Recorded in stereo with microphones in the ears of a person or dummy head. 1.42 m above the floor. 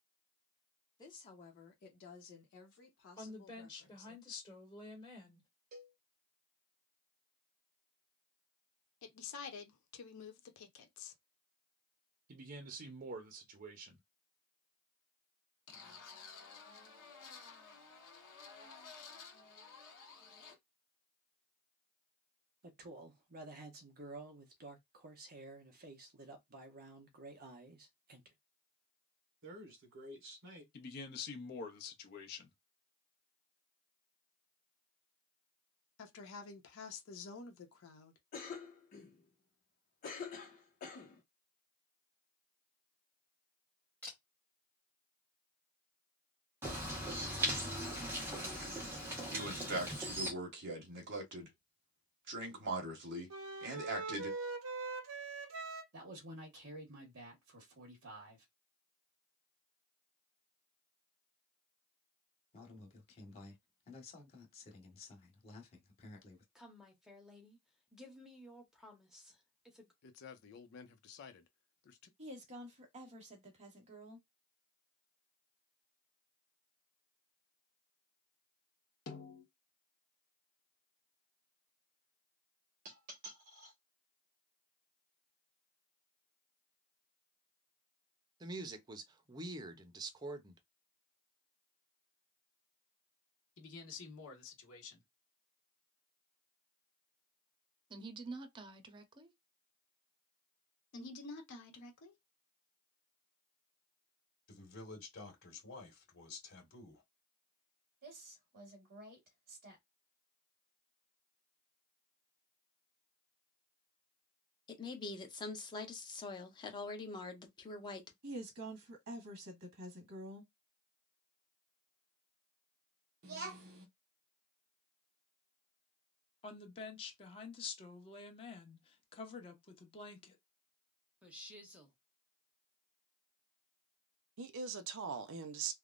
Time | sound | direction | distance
1.0 | a woman speaking | 20° left (ahead or behind) | 0.8 m
3.2 | a woman speaking | 25° left (ahead or behind) | 1.4 m
5.7 | a cowbell | 35° right (ahead or behind) | 0.8 m
9.0 | a woman speaking | 80° left | 0.8 m
12.3 | a man speaking | 45° right (ahead or behind) | 0.6 m
15.7 | a zipper | 70° left (ahead or behind) | 1.5 m
22.6 | a man speaking | 50° right (ahead or behind) | 0.8 m
29.4 | a man speaking | 65° right (ahead or behind) | 1.5 m
30.7 | a man speaking | 55° left (ahead or behind) | 1.0 m
36.0 | a woman speaking | 75° left (ahead or behind) | 0.9 m
38.3 | a cough | 40° left (ahead or behind) | 0.7 m
44.0 | a camera shutter | 5° left (ahead or behind) | 0.8 m
46.6 | a bird | 15° right (ahead or behind) | 1.2 m
49.3 | a man speaking | 65° right (ahead or behind) | 1.3 m
53.3 | a flute | 70° right (ahead or behind) | 0.7 m
55.9 | a man speaking | 60° right (ahead or behind) | 1.2 m
62.5 | a man speaking | 35° left (ahead or behind) | 1.5 m
66.5 | a woman speaking | centre (ahead or behind) | 1.1 m
70.0 | a man speaking | 55° left (ahead or behind) | 0.6 m
72.2 | a woman speaking | 35° right (ahead or behind) | 1.2 m
79.1 | a snare drum | 55° left (ahead or behind) | 1.2 m
82.8 | a dropped coin | 35° right (ahead or behind) | 1.0 m
88.4 | a woman speaking | 25° right (ahead or behind) | 0.6 m
93.6 | a man speaking | 75° left (ahead or behind) | 1.6 m
97.9 | a woman speaking | 25° right (ahead or behind) | 0.7 m
100.9 | a woman speaking | 65° left (ahead or behind) | 1.3 m
104.5 | a man speaking | 65° left (ahead or behind) | 1.6 m
108.0 | a woman speaking | 50° right (ahead or behind) | 1.5 m
114.7 | a woman speaking | 25° left (ahead or behind) | 0.9 m
118.2 | a woman speaking | 60° right (ahead or behind) | 1.6 m
123.2 | a child speaking | 45° right (ahead or behind) | 0.8 m
126.4 | a woman speaking | 35° left (ahead or behind) | 1.0 m
131.2 | a woman speaking | 10° right (ahead or behind) | 1.0 m
134.4 | a woman speaking | 70° right (ahead or behind) | 0.6 m